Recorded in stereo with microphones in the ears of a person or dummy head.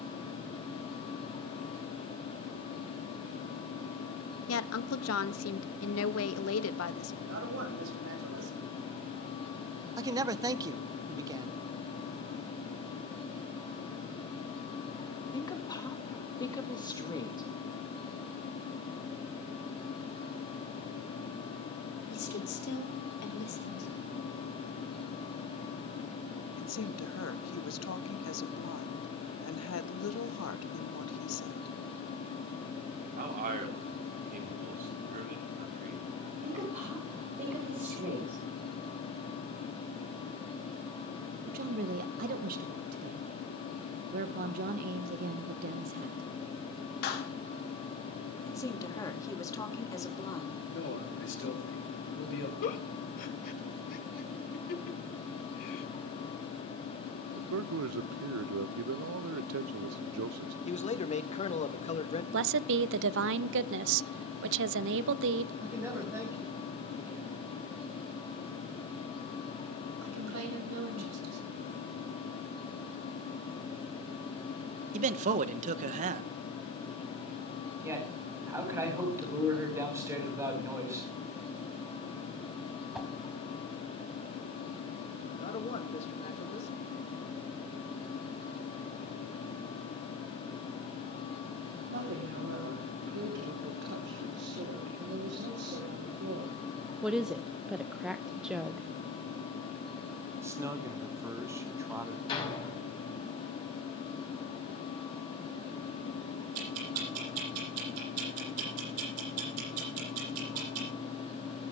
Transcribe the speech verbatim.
Yet Uncle John seemed in no way elated by this. Not a word, Mister Nicholas. I can never thank you, he began. Think of Papa. Think of his dreams. He stood still and listened. It seemed to her he was talking as a blind and had little heart in what he said. How Ireland became the most brilliant country. Think of Papa. Think of his slaves. John, really, I don't wish to work today. Whereupon John Ames again put down his hat. It seemed to her he was talking as a blind. No, I still think it will be okay. The burglars appear to have given all their attention to Mister Joseph's. He was later made colonel of a colored regiment. Blessed be the divine goodness which has enabled thee. I can never thank you. I complain of no injustice. He bent forward and took her hand. Yet, how could I hope to lure her downstairs without noise? Not a one, Mister Naturalist. Nothing, however, appeared to have been touched or disturbed, and there was no soap on the floor. What is it but a cracked jug? Snug in her furs, she trotted.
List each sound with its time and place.
4.5 s a woman speaking: 75° left (ahead or behind), 1.1 m
7.2 s a man speaking: 75° right (ahead or behind), 6.5 m
10.0 s a man speaking: 20° right (ahead or behind), 0.7 m
15.3 s a woman speaking: 25° left (ahead or behind), 2.0 m
22.1 s a woman speaking: 60° left (ahead or behind), 2.5 m
26.6 s a woman speaking: 80° left, 1.4 m
33.2 s a man speaking: 40° right (ahead or behind), 3.5 m
36.4 s a woman speaking: 35° right (ahead or behind), 5 m
41.5 s a woman speaking: 45° right (ahead or behind), 0.8 m
47.0 s a clap: 55° left (ahead or behind), 3 m
48.5 s a woman speaking: 15° left (ahead or behind), 2 m
50.7 s a man speaking: 65° left (ahead or behind), 3 m
52.6 s a giggle: 50° left (ahead or behind), 1.7 m
57.4 s a man speaking: 85° right, 0.5 m
60.6 s a man speaking: 40° left (ahead or behind), 1.0 m
62.3 s a woman speaking: 65° right (ahead or behind), 0.8 m
65.6 s a man speaking: 15° right (ahead or behind), 4.5 m
70.0 s a woman speaking: 85° right, 6.5 m
74.9 s a man speaking: 45° right (ahead or behind), 0.8 m
77.8 s a man speaking: 10° right (ahead or behind), 6 m
83.0 s a whoosh: 5° right (ahead or behind), 2.5 m
85.4 s a man speaking: 35° left (ahead or behind), 1.3 m
91.9 s a woman speaking: 60° right (ahead or behind), 3 m
97.0 s a woman speaking: centre (ahead or behind), 0.7 m
100.4 s a man speaking: 15° right (ahead or behind), 1.6 m
102.3 s a door slam: 25° left (ahead or behind), 6.5 m
106.5 s ticking: 85° right, 8 m